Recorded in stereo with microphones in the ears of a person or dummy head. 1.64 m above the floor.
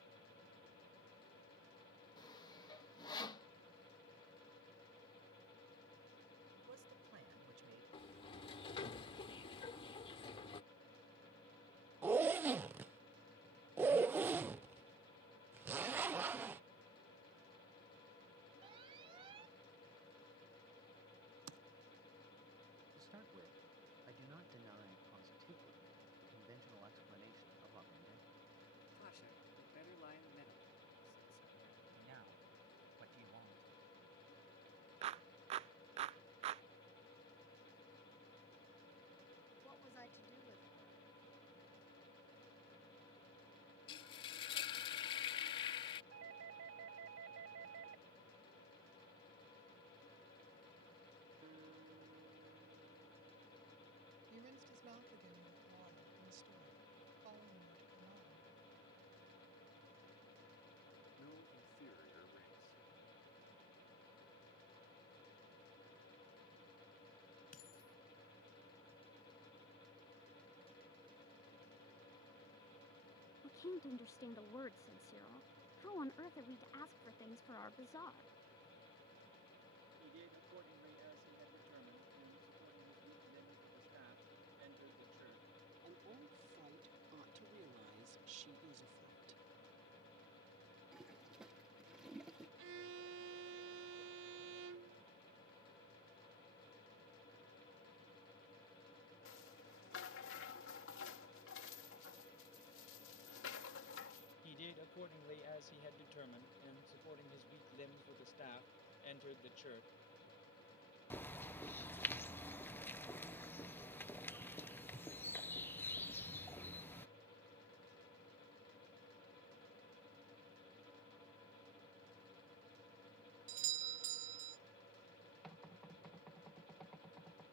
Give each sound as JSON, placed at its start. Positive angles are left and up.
{"t": 2.2, "sound": "sawing", "side_deg": 20}
{"t": 6.5, "sound": "a man speaking", "side_deg": -90}
{"t": 7.9, "sound": "a sliding door", "side_deg": 25}
{"t": 12.0, "sound": "a zipper", "side_deg": -15}
{"t": 18.6, "sound": "an alarm", "side_deg": -35}
{"t": 21.5, "sound": "typing on a keyboard", "side_deg": -85}
{"t": 23.0, "sound": "a man speaking", "side_deg": -15}
{"t": 28.9, "sound": "a man speaking", "side_deg": 50}
{"t": 31.9, "sound": "a man speaking", "side_deg": -60}
{"t": 35.0, "sound": "a clap", "side_deg": -35}
{"t": 39.6, "sound": "a woman speaking", "side_deg": 10}
{"t": 43.9, "sound": "frying", "side_deg": 20}
{"t": 46.1, "sound": "a doorbell", "side_deg": -65}
{"t": 51.4, "sound": "a guitar", "side_deg": -35}
{"t": 54.3, "sound": "a woman speaking", "side_deg": -50}
{"t": 61.2, "sound": "a man speaking", "side_deg": 70}
{"t": 67.5, "sound": "a dropped coin", "side_deg": 45}
{"t": 73.4, "sound": "a woman speaking", "side_deg": 20}
{"t": 80.0, "sound": "a man speaking", "side_deg": -80}
{"t": 85.8, "sound": "a woman speaking", "side_deg": -45}
{"t": 90.9, "sound": "a toilet flushing", "side_deg": -10}
{"t": 92.6, "sound": "a violin", "side_deg": -75}
{"t": 99.2, "sound": "a rattle", "side_deg": 75}
{"t": 104.4, "sound": "a man speaking", "side_deg": 40}
{"t": 111.1, "sound": "a bird", "side_deg": 5}
{"t": 123.5, "sound": "a doorbell", "side_deg": -45}
{"t": 125.4, "sound": "knocking", "side_deg": -5}